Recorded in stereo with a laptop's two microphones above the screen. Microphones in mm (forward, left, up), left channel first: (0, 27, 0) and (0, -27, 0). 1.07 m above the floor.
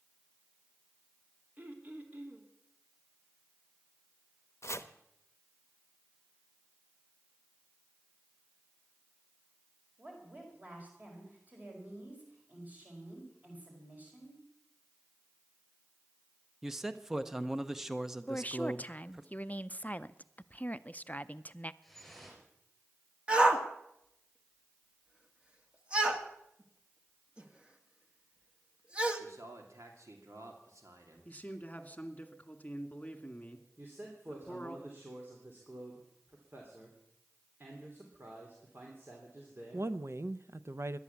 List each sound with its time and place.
1.6 s throat clearing: 30° right (ahead or behind), 2.5 m
4.6 s chopping: 55° left (ahead or behind), 0.7 m
10.0 s a woman speaking: 30° right (ahead or behind), 5 m
16.6 s a man speaking: 10° right (ahead or behind), 0.7 m
18.3 s a woman speaking: 30° left (ahead or behind), 0.6 m
21.8 s dripping: centre (ahead or behind), 5 m
23.3 s a shout: 20° right (ahead or behind), 2 m
29.2 s a man speaking: 70° right (ahead or behind), 2.5 m
31.2 s a man speaking: 25° left (ahead or behind), 2 m
33.8 s a man speaking: 40° right (ahead or behind), 3 m
39.7 s a woman speaking: 55° right (ahead or behind), 0.6 m